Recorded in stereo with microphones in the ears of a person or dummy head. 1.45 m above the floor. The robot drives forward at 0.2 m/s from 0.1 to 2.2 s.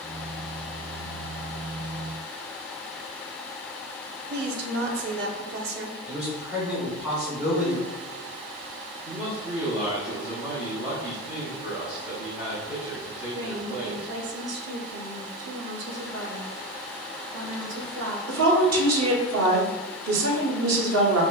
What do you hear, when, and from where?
4.3 s a woman speaking: 55° right (ahead or behind), 0.8 m
6.1 s a man speaking: 5° right (ahead or behind), 1.4 m
9.1 s a man speaking: 5° right (ahead or behind), 0.9 m
13.3 s a woman speaking: 80° right, 1.0 m
18.3 s a woman speaking: 90° right, 1.0 m